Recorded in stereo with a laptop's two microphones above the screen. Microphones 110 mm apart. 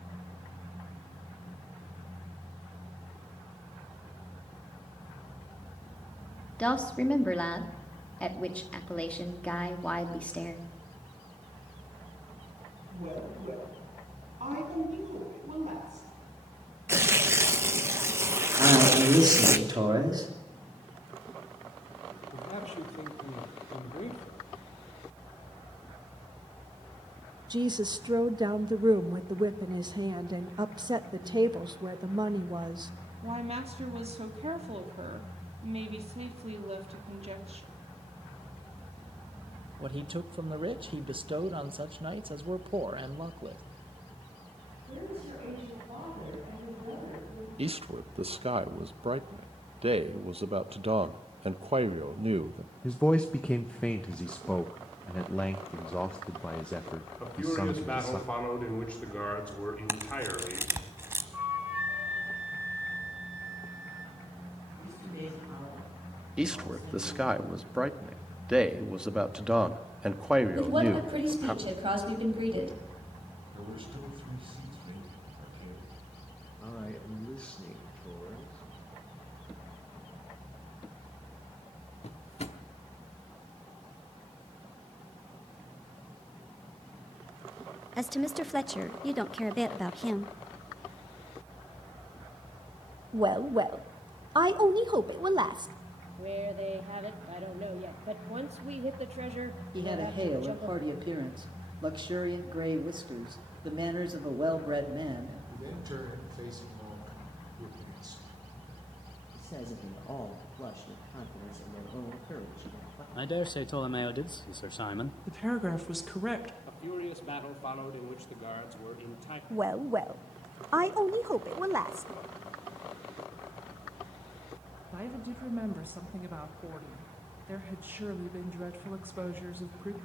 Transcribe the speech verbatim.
Dost remember, lad? At which appellation Guy widely stared. Well, well, I can do it one last. I am listening, Torres. Perhaps you think me ungrateful. Jesus strode down the room with the whip in his hand and upset the tables where the money was. Why Master was so careful of her may be safely left to conjecture. What he took from the rich he bestowed on such knights as were poor and luckless. Where is your ancient father and his brother? Eastward the sky was brightening. Day was about to dawn, and Quairo knew that. His voice became faint as he spoke, and at length, exhausted by his effort, a furious battle followed in which the guards were entirely. Eastward the sky was brightening. Day was about to dawn, and Quairo knew. With what a pretty speech had Crosby been greeted. There were still three seats vacant. I am listening, Torres. As to Mister Fletcher, you don't care a bit about him. Well, well, I only hope it will last. Where they have it, I don't know yet. But once we hit the treasure... He had a hale and hearty appearance, luxuriant gray whiskers, the manners of a well-bred man. He then turned, facing Monk, who advanced. Says it in all flush with confidence in their own courage. I dare say Ptolemy did see Sir Simon. The paragraph was correct. A furious battle followed in which the guards were entirely... Well, well, I only hope it will last. Ivan did remember something about hoarding. There had surely been dreadful exposures of proof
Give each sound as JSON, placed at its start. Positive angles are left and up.
{"t": 6.6, "sound": "a woman speaking", "side_deg": 10, "distance_m": 1.7}
{"t": 12.9, "sound": "a woman speaking", "side_deg": -85, "distance_m": 9.0}
{"t": 16.9, "sound": "tearing paper", "side_deg": -20, "distance_m": 1.2}
{"t": 18.6, "sound": "a man speaking", "side_deg": -35, "distance_m": 3.0}
{"t": 22.3, "sound": "a man speaking", "side_deg": 75, "distance_m": 3.0}
{"t": 27.5, "sound": "a woman speaking", "side_deg": -35, "distance_m": 1.4}
{"t": 33.2, "sound": "a woman speaking", "side_deg": -65, "distance_m": 1.9}
{"t": 39.8, "sound": "a man speaking", "side_deg": -50, "distance_m": 0.9}
{"t": 44.9, "sound": "a woman speaking", "side_deg": -60, "distance_m": 8.0}
{"t": 47.6, "sound": "a man speaking", "side_deg": -60, "distance_m": 0.7}
{"t": 52.8, "sound": "a man speaking", "side_deg": 10, "distance_m": 1.0}
{"t": 57.2, "sound": "a man speaking", "side_deg": 10, "distance_m": 3.0}
{"t": 59.9, "sound": "a camera shutter", "side_deg": -20, "distance_m": 0.9}
{"t": 61.3, "sound": "a flute", "side_deg": -15, "distance_m": 5.5}
{"t": 64.7, "sound": "a man speaking", "side_deg": -25, "distance_m": 8.5}
{"t": 66.4, "sound": "a man speaking", "side_deg": -5, "distance_m": 1.6}
{"t": 70.5, "sound": "a woman speaking", "side_deg": -50, "distance_m": 5.5}
{"t": 73.5, "sound": "a man speaking", "side_deg": -45, "distance_m": 6.5}
{"t": 76.6, "sound": "a man speaking", "side_deg": 10, "distance_m": 1.3}
{"t": 82.0, "sound": "a drawer", "side_deg": 65, "distance_m": 1.0}
{"t": 88.0, "sound": "a woman speaking", "side_deg": 0, "distance_m": 0.9}
{"t": 93.1, "sound": "a woman speaking", "side_deg": -40, "distance_m": 0.8}
{"t": 96.2, "sound": "a woman speaking", "side_deg": -65, "distance_m": 1.7}
{"t": 99.7, "sound": "a man speaking", "side_deg": -40, "distance_m": 1.9}
{"t": 105.5, "sound": "a man speaking", "side_deg": -35, "distance_m": 4.0}
{"t": 109.3, "sound": "a man speaking", "side_deg": 25, "distance_m": 1.5}
{"t": 113.2, "sound": "a man speaking", "side_deg": 40, "distance_m": 0.7}
{"t": 115.3, "sound": "a woman speaking", "side_deg": 0, "distance_m": 1.3}
{"t": 116.7, "sound": "a man speaking", "side_deg": 65, "distance_m": 2.0}
{"t": 119.5, "sound": "a woman speaking", "side_deg": -25, "distance_m": 0.6}
{"t": 124.9, "sound": "a woman speaking", "side_deg": -15, "distance_m": 1.1}